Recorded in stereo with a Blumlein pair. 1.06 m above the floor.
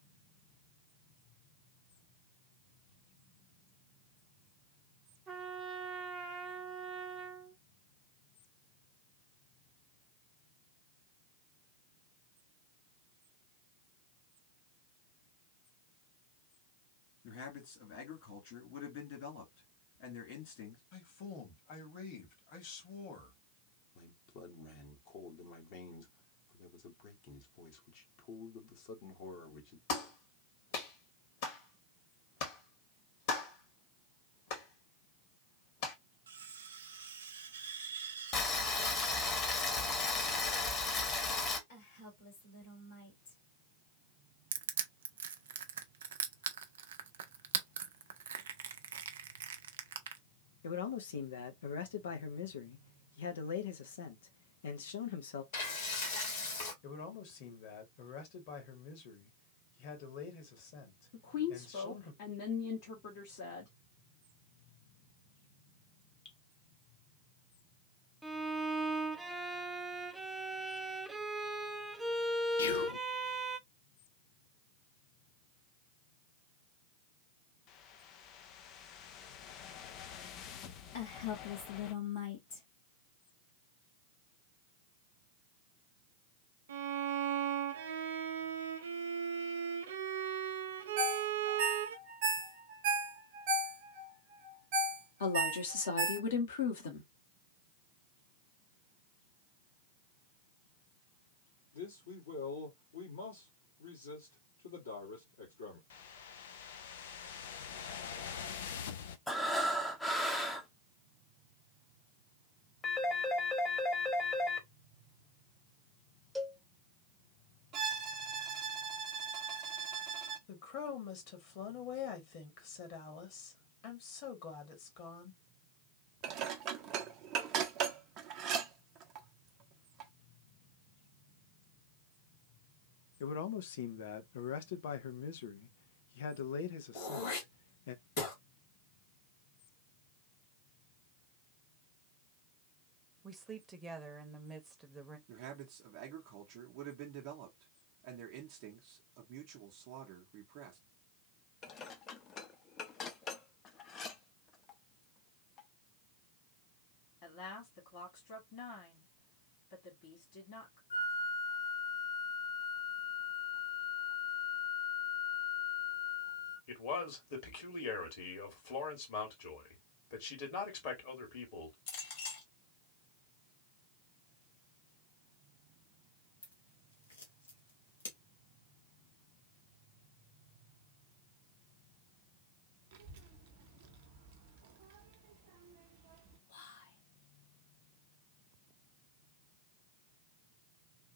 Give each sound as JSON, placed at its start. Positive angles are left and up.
{"t": 5.3, "sound": "a trumpet", "azimuth_deg": -25, "distance_m": 0.9}
{"t": 17.2, "sound": "a man speaking", "azimuth_deg": 50, "distance_m": 2.5}
{"t": 20.9, "sound": "a man speaking", "azimuth_deg": 45, "distance_m": 1.9}
{"t": 23.9, "sound": "a man speaking", "azimuth_deg": 45, "distance_m": 1.4}
{"t": 29.9, "sound": "a clap", "azimuth_deg": 50, "distance_m": 1.9}
{"t": 36.3, "sound": "cutlery clinking", "azimuth_deg": -70, "distance_m": 0.6}
{"t": 38.3, "sound": "boiling", "azimuth_deg": 30, "distance_m": 1.3}
{"t": 41.7, "sound": "a woman speaking", "azimuth_deg": 60, "distance_m": 2.0}
{"t": 44.5, "sound": "crushing", "azimuth_deg": -65, "distance_m": 0.5}
{"t": 50.6, "sound": "a man speaking", "azimuth_deg": 60, "distance_m": 0.8}
{"t": 55.5, "sound": "frying", "azimuth_deg": 55, "distance_m": 2.0}
{"t": 56.8, "sound": "a man speaking", "azimuth_deg": 45, "distance_m": 1.7}
{"t": 61.1, "sound": "a woman speaking", "azimuth_deg": 50, "distance_m": 1.3}
{"t": 66.2, "sound": "dripping", "azimuth_deg": 30, "distance_m": 1.2}
{"t": 68.2, "sound": "a violin", "azimuth_deg": -5, "distance_m": 0.6}
{"t": 72.6, "sound": "whispering", "azimuth_deg": 65, "distance_m": 0.6}
{"t": 77.7, "sound": "a whoosh", "azimuth_deg": 40, "distance_m": 0.6}
{"t": 80.9, "sound": "a woman speaking", "azimuth_deg": 60, "distance_m": 1.0}
{"t": 86.7, "sound": "a violin", "azimuth_deg": -65, "distance_m": 0.6}
{"t": 91.0, "sound": "a ringtone", "azimuth_deg": -45, "distance_m": 1.2}
{"t": 95.2, "sound": "a woman speaking", "azimuth_deg": 60, "distance_m": 1.5}
{"t": 101.7, "sound": "a man speaking", "azimuth_deg": 65, "distance_m": 2.0}
{"t": 105.9, "sound": "a whoosh", "azimuth_deg": 60, "distance_m": 0.5}
{"t": 109.3, "sound": "breathing", "azimuth_deg": 5, "distance_m": 0.9}
{"t": 112.8, "sound": "a phone ringing", "azimuth_deg": 20, "distance_m": 1.2}
{"t": 116.3, "sound": "a cowbell", "azimuth_deg": 0, "distance_m": 1.0}
{"t": 117.7, "sound": "a violin", "azimuth_deg": -35, "distance_m": 0.9}
{"t": 120.5, "sound": "a woman speaking", "azimuth_deg": 45, "distance_m": 1.8}
{"t": 126.2, "sound": "dishes clattering", "azimuth_deg": -35, "distance_m": 0.8}
{"t": 133.2, "sound": "a man speaking", "azimuth_deg": 55, "distance_m": 0.6}
{"t": 136.9, "sound": "throat clearing", "azimuth_deg": 50, "distance_m": 2.0}
{"t": 143.2, "sound": "a woman speaking", "azimuth_deg": -10, "distance_m": 1.0}
{"t": 145.3, "sound": "a man speaking", "azimuth_deg": -45, "distance_m": 0.9}
{"t": 151.6, "sound": "dishes clattering", "azimuth_deg": 25, "distance_m": 0.7}
{"t": 157.2, "sound": "a woman speaking", "azimuth_deg": 50, "distance_m": 2.0}
{"t": 160.9, "sound": "a flute", "azimuth_deg": 70, "distance_m": 1.8}
{"t": 166.7, "sound": "a man speaking", "azimuth_deg": 55, "distance_m": 2.0}
{"t": 171.9, "sound": "a clink", "azimuth_deg": 50, "distance_m": 2.0}
{"t": 176.4, "sound": "scissors", "azimuth_deg": 70, "distance_m": 1.2}
{"t": 182.9, "sound": "a child speaking", "azimuth_deg": -55, "distance_m": 1.0}
{"t": 186.5, "sound": "whispering", "azimuth_deg": 60, "distance_m": 1.2}